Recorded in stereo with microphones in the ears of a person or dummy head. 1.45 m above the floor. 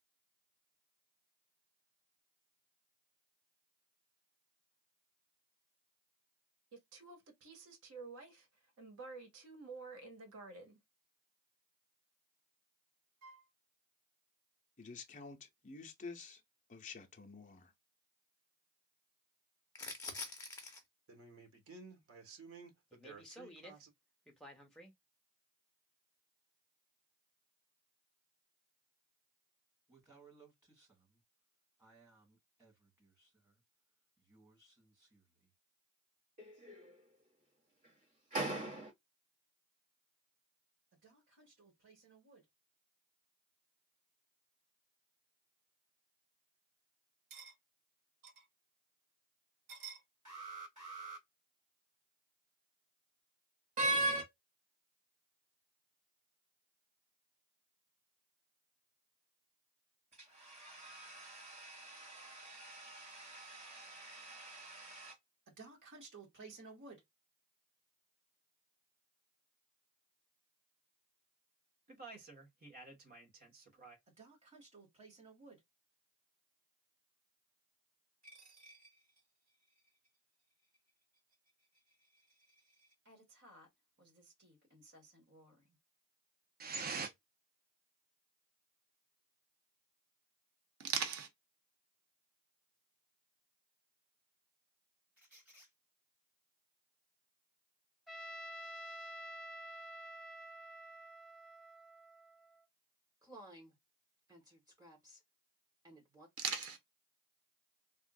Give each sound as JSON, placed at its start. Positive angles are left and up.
{"t": 6.7, "sound": "a woman speaking", "side_deg": -75, "distance_m": 1.4}
{"t": 13.2, "sound": "a flute", "side_deg": -70, "distance_m": 1.0}
{"t": 14.8, "sound": "a man speaking", "side_deg": 40, "distance_m": 0.7}
{"t": 19.8, "sound": "crumpling", "side_deg": 20, "distance_m": 0.9}
{"t": 21.1, "sound": "a man speaking", "side_deg": -70, "distance_m": 1.4}
{"t": 22.9, "sound": "a man speaking", "side_deg": 5, "distance_m": 1.0}
{"t": 29.9, "sound": "a man speaking", "side_deg": -15, "distance_m": 2.0}
{"t": 36.4, "sound": "a door slam", "side_deg": -40, "distance_m": 1.8}
{"t": 40.9, "sound": "a man speaking", "side_deg": -60, "distance_m": 1.9}
{"t": 47.3, "sound": "cutlery clinking", "side_deg": -50, "distance_m": 1.2}
{"t": 50.2, "sound": "an alarm", "side_deg": -30, "distance_m": 2.5}
{"t": 53.8, "sound": "a door slam", "side_deg": -35, "distance_m": 1.1}
{"t": 60.1, "sound": "a hair dryer", "side_deg": -25, "distance_m": 3.0}
{"t": 65.5, "sound": "a man speaking", "side_deg": -60, "distance_m": 1.6}
{"t": 71.9, "sound": "a man speaking", "side_deg": -45, "distance_m": 1.4}
{"t": 74.1, "sound": "a man speaking", "side_deg": -30, "distance_m": 1.5}
{"t": 78.2, "sound": "a dropped coin", "side_deg": -40, "distance_m": 2.5}
{"t": 83.0, "sound": "a woman speaking", "side_deg": -55, "distance_m": 2.5}
{"t": 86.6, "sound": "dripping", "side_deg": -45, "distance_m": 0.6}
{"t": 90.8, "sound": "crushing", "side_deg": -70, "distance_m": 0.9}
{"t": 95.2, "sound": "a squeak", "side_deg": -10, "distance_m": 0.8}
{"t": 98.1, "sound": "a trumpet", "side_deg": 0, "distance_m": 0.6}
{"t": 103.2, "sound": "a woman speaking", "side_deg": -20, "distance_m": 1.5}
{"t": 106.4, "sound": "crushing", "side_deg": -70, "distance_m": 1.1}